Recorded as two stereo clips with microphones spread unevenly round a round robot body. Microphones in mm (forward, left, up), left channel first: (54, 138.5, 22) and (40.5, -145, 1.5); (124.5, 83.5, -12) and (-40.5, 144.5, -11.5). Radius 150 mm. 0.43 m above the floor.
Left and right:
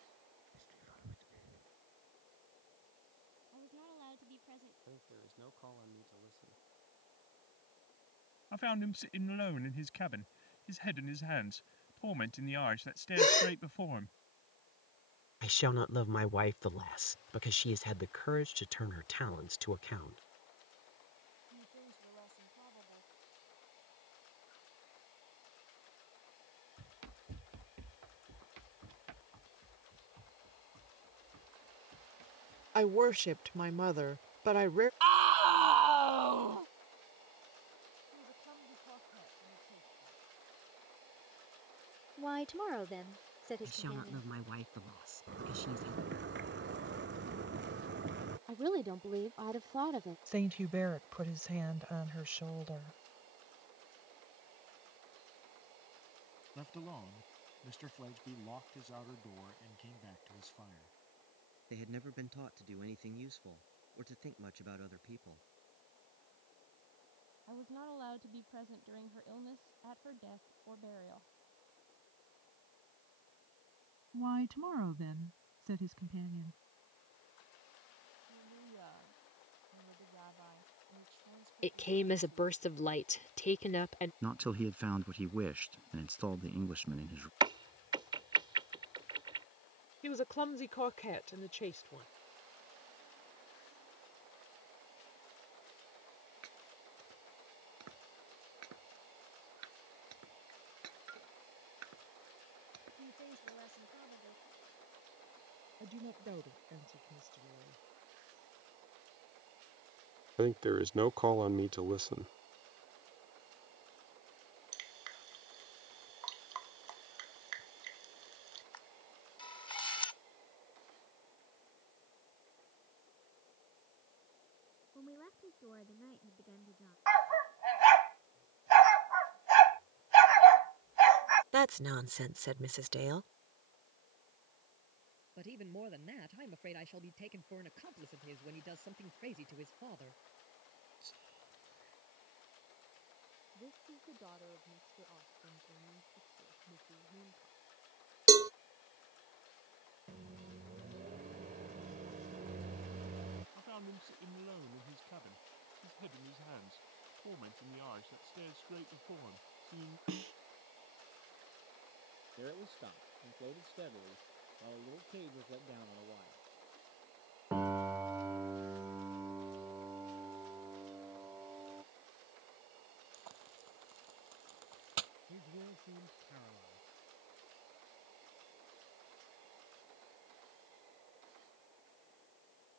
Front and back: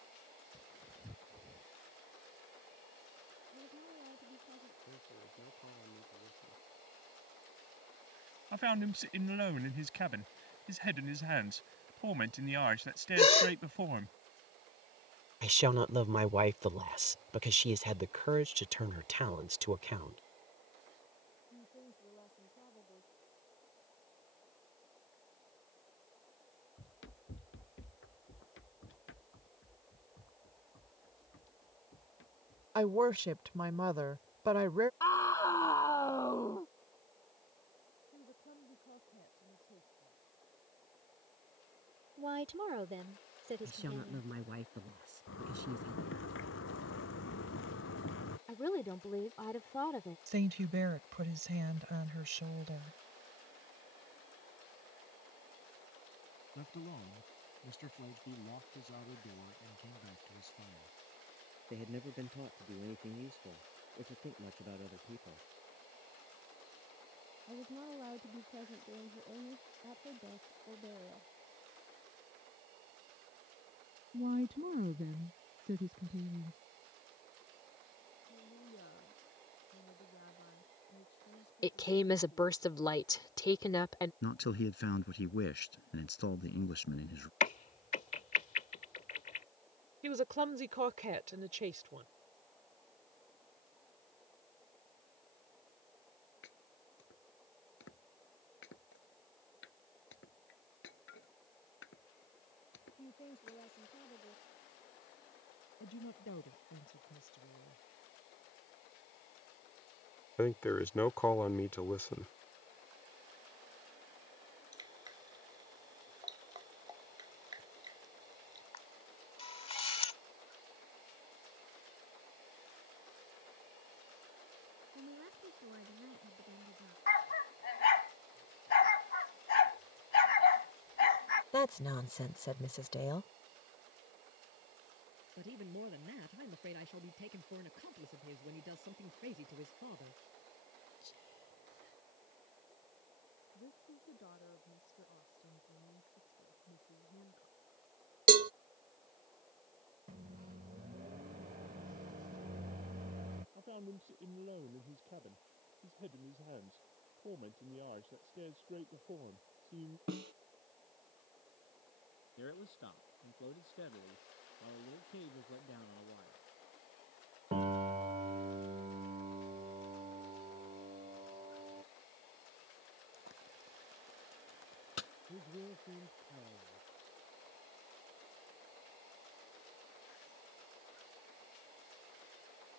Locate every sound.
0.5 s whispering: 105° right
3.5 s a woman speaking: 135° right
4.9 s a man speaking: 65° right
8.5 s a man speaking: 145° left
13.2 s a gasp: 25° left
15.4 s a woman speaking: 125° left
21.5 s a woman speaking: 100° right
26.8 s running footsteps: 65° right
32.8 s a woman speaking: 140° right
35.0 s a scream: 100° right
38.1 s a woman speaking: 85° right
42.2 s a woman speaking: 175° right
43.6 s a woman speaking: 145° right
45.3 s a zipper: 40° right
48.5 s a woman speaking: 65° right
50.3 s a woman speaking: 175° right
56.5 s a man speaking: straight ahead
61.7 s a man speaking: 135° right
67.5 s a woman speaking: 120° right
74.1 s a woman speaking: 135° right
78.3 s a woman speaking: 80° right
81.6 s a woman speaking: 30° left
84.2 s a man speaking: 10° right
87.4 s a crack: 30° right
90.0 s a woman speaking: 150° left
96.4 s chopping: 60° right
103.0 s a woman speaking: 90° right
105.8 s a woman speaking: 40° right
110.4 s a man speaking: 75° right
114.7 s dripping: 125° right
118.7 s a camera shutter: 15° left
125.0 s a woman speaking: 175° left
127.1 s a dog barking: 80° right
131.5 s a woman speaking: 85° right
135.4 s a man speaking: 160° right
141.0 s whispering: 35° right
143.6 s a woman speaking: 10° right
148.3 s a cowbell: 165° right
150.1 s a microwave: 150° right
153.6 s a man speaking: 130° right
160.1 s a snare drum: 145° right
162.4 s a man speaking: 40° right
167.5 s a piano: 165° right
173.1 s frying: 75° right
175.3 s a man speaking: 120° right